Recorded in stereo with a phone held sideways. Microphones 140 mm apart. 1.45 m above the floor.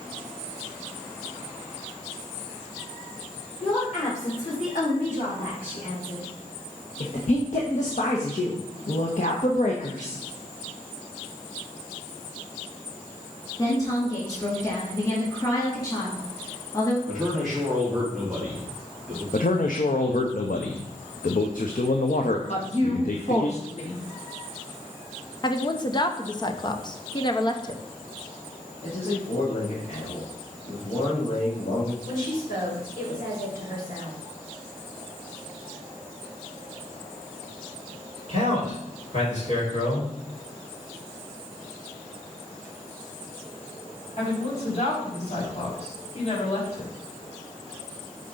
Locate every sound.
3.6 s a woman speaking: 45° left (ahead or behind), 2 m; by 6.3 s 85° left, 3 m
7.0 s a woman speaking: 60° left (ahead or behind), 1.1 m
13.6 s a woman speaking: 25° left (ahead or behind), 2.5 m
17.1 s a man speaking: centre (ahead or behind), 3.5 m
19.3 s a man speaking: 70° left (ahead or behind), 0.7 m
22.5 s a woman speaking: 50° left (ahead or behind), 2 m
25.4 s a woman speaking: 30° left (ahead or behind), 0.8 m
28.8 s a man speaking: 60° left (ahead or behind), 2.5 m
32.1 s a woman speaking: 80° left, 4.5 m
38.3 s a man speaking: 55° left (ahead or behind), 4.5 m
44.2 s a woman speaking: 55° left (ahead or behind), 4.5 m